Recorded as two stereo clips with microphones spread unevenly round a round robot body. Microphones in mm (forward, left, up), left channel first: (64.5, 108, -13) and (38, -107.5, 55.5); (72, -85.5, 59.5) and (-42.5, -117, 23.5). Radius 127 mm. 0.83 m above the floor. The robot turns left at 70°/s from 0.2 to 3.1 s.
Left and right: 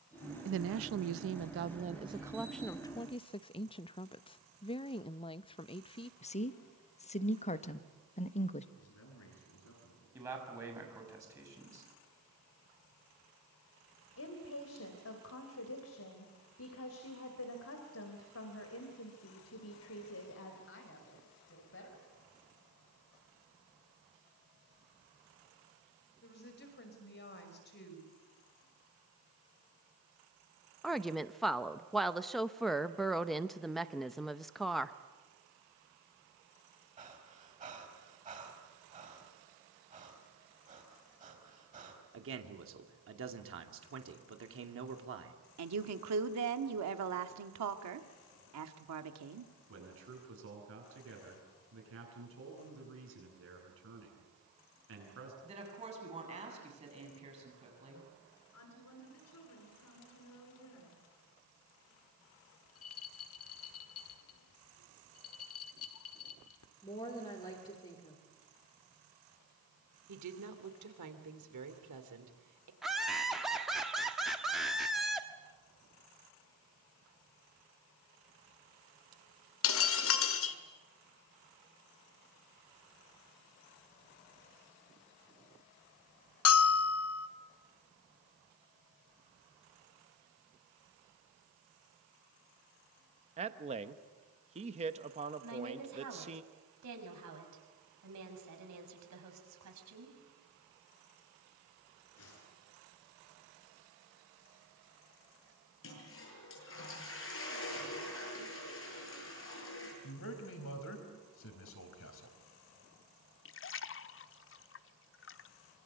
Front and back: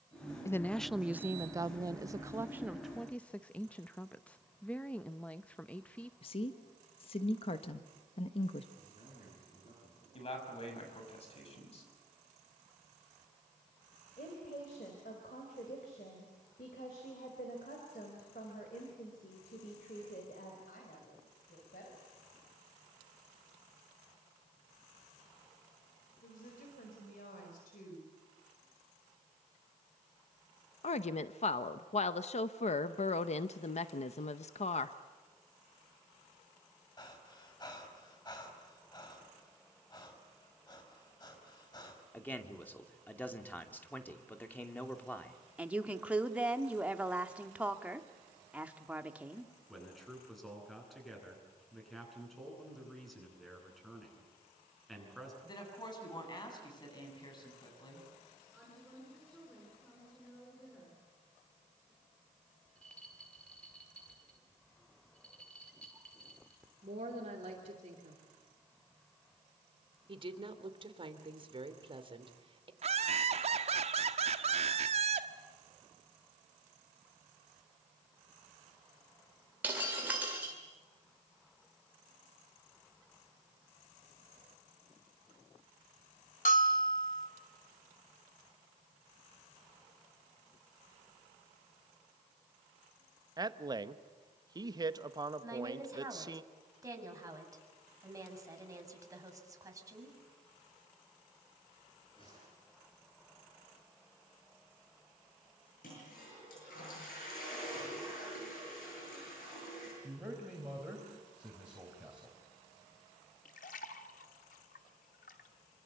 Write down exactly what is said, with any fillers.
The National Museum in Dublin is a collection of twenty-six ancient trumpets, varying in length from eight feet. See? Sydney Carton, an English. He laughed away my protestations. Impatient of contradiction, because she had been accustomed from her infancy to be treated as I have understood better. There's a difference in the eyes, too. Argument followed while the chauffeur burrowed into the mechanism of his car. Again he whistled, a dozen times, twenty, but there came no reply. And you conclude, then, you everlasting talker? Asked Barbicane. When the troop was all got together, the captain told them the reason of their returning. And present. Then of course we won't ask you, said Anne Pearson quickly. Until one of your children promised an early dinner. More than I like to think of. He did not look to find things very pleasant. At length, he hit upon a My point name is that seemed... Daniel Howard, the man said in answer to the host's question. You heard me, Mother, said Miss Oldcastle.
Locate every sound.
0.5 s a woman speaking: 65° right, 0.5 m; by 6.1 s 110° left, 0.5 m
6.2 s a woman speaking: 65° left, 1.1 m
8.8 s a man speaking: 70° left, 10 m
10.2 s a man speaking: 20° right, 7 m
14.2 s a woman speaking: 70° left, 3 m
20.7 s a woman speaking: 55° left, 5.5 m
26.2 s a woman speaking: 45° left, 5 m
30.8 s a woman speaking: 15° left, 0.8 m
37.0 s breathing: 40° right, 5 m
42.1 s a man speaking: 65° right, 2.5 m
45.6 s a woman speaking: 90° right, 2 m
49.7 s a man speaking: 75° right, 9.5 m
55.4 s a woman speaking: 35° right, 8.5 m
58.5 s a woman speaking: 100° left, 9.5 m
62.6 s a rattle: 100° left, 1.5 m
66.8 s a woman speaking: 150° left, 3 m
70.1 s a woman speaking: 125° right, 3 m
72.8 s laughter: 170° left, 1.4 m
79.6 s breaking glass: 115° left, 1.7 m
86.5 s a bell: 70° left, 1.1 m
93.4 s a man speaking: 170° right, 1.1 m
95.4 s a woman speaking: 100° right, 6.5 m
102.2 s a whoosh: 85° left, 7.5 m
105.8 s a toilet flushing: 55° left, 9 m
110.0 s a man speaking: 115° left, 4.5 m
113.5 s a splash: 45° left, 0.8 m